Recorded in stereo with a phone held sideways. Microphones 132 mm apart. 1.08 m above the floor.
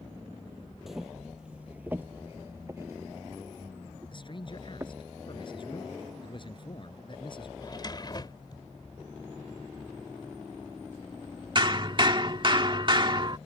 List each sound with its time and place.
0.9 s footsteps: centre (ahead or behind); by 5.0 s 20° right (ahead or behind)
4.1 s a man speaking: 40° left (ahead or behind)
7.6 s a drawer: 35° left (ahead or behind)
11.6 s hammering: 40° right (ahead or behind)